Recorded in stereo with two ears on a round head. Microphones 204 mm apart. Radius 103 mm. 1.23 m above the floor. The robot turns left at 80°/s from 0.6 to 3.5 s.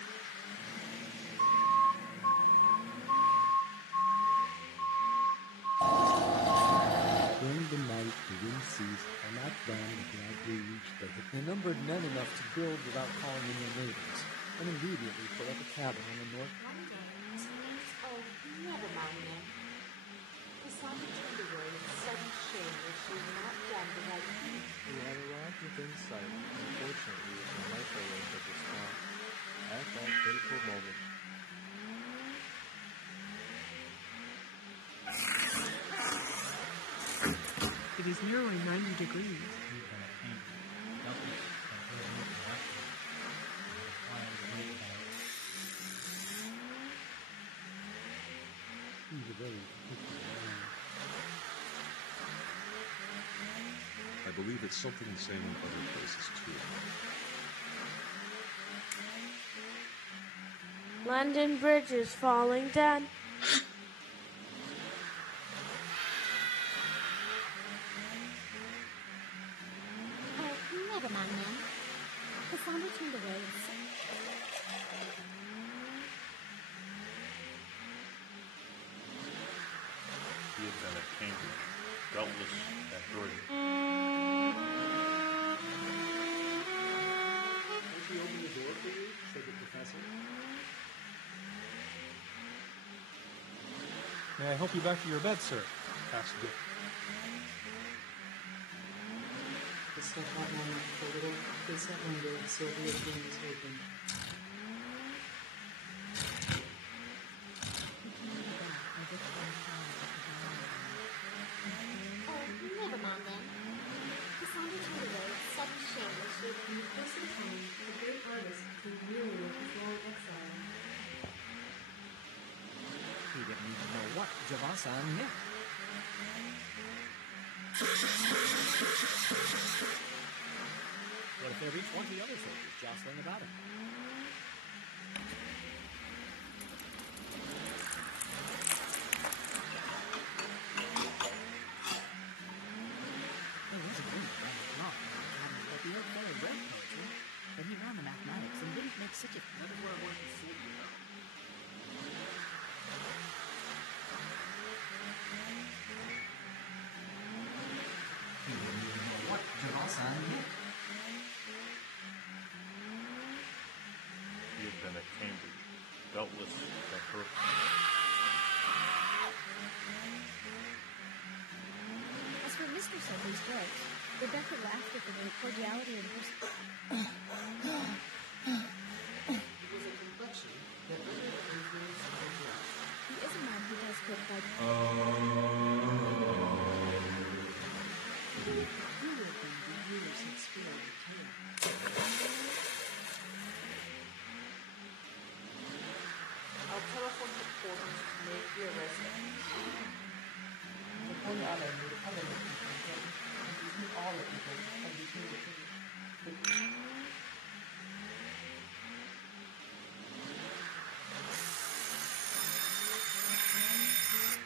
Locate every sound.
1.4 s a siren: 40° right (ahead or behind), 5 m; by 6.8 s 80° left, 7.5 m
5.8 s a drill: 25° left (ahead or behind), 9.5 m
7.4 s a man speaking: 25° left (ahead or behind), 1.0 m
11.3 s a man speaking: 20° left (ahead or behind), 0.8 m
16.6 s a woman speaking: 85° left, 5.5 m
18.0 s a woman speaking: 20° right (ahead or behind), 5 m
24.9 s a man speaking: 10° right (ahead or behind), 1.3 m
30.1 s a bell: 35° right (ahead or behind), 0.6 m
35.1 s a cupboard door: 10° left (ahead or behind), 0.6 m
38.0 s a woman speaking: 75° left (ahead or behind), 0.7 m
39.7 s a man speaking: 35° right (ahead or behind), 6.5 m
45.1 s a squeak: 40° left (ahead or behind), 8.5 m
49.1 s a man speaking: 35° left (ahead or behind), 0.9 m
54.2 s a man speaking: 50° left (ahead or behind), 0.7 m
58.9 s a finger snap: 50° left (ahead or behind), 1.1 m
61.0 s singing: centre (ahead or behind), 0.6 m
63.4 s a gasp: 45° left (ahead or behind), 1.2 m
65.9 s a scream: 25° right (ahead or behind), 7.5 m
70.4 s a woman speaking: 20° right (ahead or behind), 1.1 m
73.8 s a splash: 30° left (ahead or behind), 3.5 m
80.6 s a man speaking: 10° right (ahead or behind), 2.5 m
83.5 s a violin: 20° right (ahead or behind), 1.1 m
87.9 s a man speaking: 40° left (ahead or behind), 3.5 m
94.4 s a man speaking: 20° right (ahead or behind), 0.7 m
100.0 s a woman speaking: 25° right (ahead or behind), 4 m
102.9 s tearing paper: 75° left (ahead or behind), 3 m
108.0 s a woman speaking: 50° left (ahead or behind), 1.1 m
112.3 s a woman speaking: 20° left (ahead or behind), 3.5 m
116.7 s a woman speaking: 55° left (ahead or behind), 4.5 m
121.1 s footsteps: 35° left (ahead or behind), 4.5 m; by 122.3 s 25° left (ahead or behind), 6 m
123.3 s a man speaking: 45° right (ahead or behind), 1.0 m
127.7 s an alarm: 70° right (ahead or behind), 1.6 m
131.4 s a man speaking: 40° right (ahead or behind), 0.8 m
135.2 s crumpling: 40° left (ahead or behind), 2.5 m
139.7 s dishes clattering: 75° left (ahead or behind), 7 m
143.7 s a man speaking: 70° left (ahead or behind), 0.7 m
149.5 s a man speaking: 55° left (ahead or behind), 3 m
156.0 s a microwave: 40° left (ahead or behind), 3.5 m
158.5 s a man speaking: 75° left (ahead or behind), 7 m
164.6 s a man speaking: 10° left (ahead or behind), 1.5 m
167.3 s a scream: 30° right (ahead or behind), 2.5 m
172.4 s a woman speaking: 40° right (ahead or behind), 0.6 m
176.4 s breathing: 15° left (ahead or behind), 1.3 m
179.6 s a man speaking: 60° right (ahead or behind), 3.5 m
183.1 s a woman speaking: 35° left (ahead or behind), 1.2 m
184.6 s singing: 60° right (ahead or behind), 1.2 m
188.8 s a woman speaking: 75° right (ahead or behind), 1.4 m
191.6 s a splash: 45° left (ahead or behind), 1.4 m
196.7 s a woman speaking: centre (ahead or behind), 4 m
199.2 s a gasp: 40° right (ahead or behind), 8 m
200.9 s a woman speaking: 15° right (ahead or behind), 7 m
206.4 s a rattle: 25° right (ahead or behind), 1.7 m
211.3 s an alarm clock: 50° right (ahead or behind), 0.9 m